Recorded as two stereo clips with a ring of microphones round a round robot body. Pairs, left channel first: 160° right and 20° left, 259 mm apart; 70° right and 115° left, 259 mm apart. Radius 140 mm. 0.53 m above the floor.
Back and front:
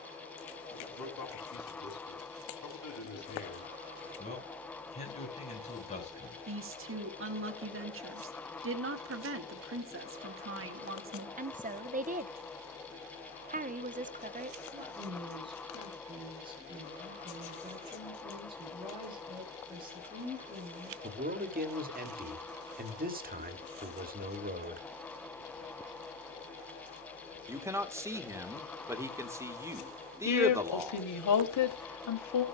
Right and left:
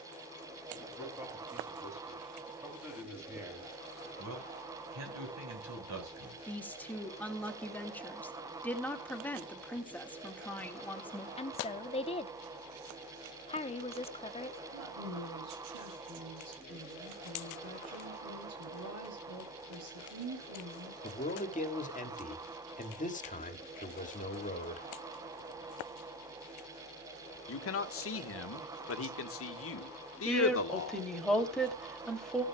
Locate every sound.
0.7 s a man speaking: 165° right, 5 m
4.2 s a man speaking: 140° left, 6.5 m
6.5 s a woman speaking: 15° left, 1.6 m
11.4 s a woman speaking: 15° right, 1.0 m
14.7 s a woman speaking: 95° left, 6.5 m
21.0 s a man speaking: 20° right, 1.8 m
27.5 s a man speaking: 55° right, 1.4 m
30.2 s a woman speaking: 155° right, 2.5 m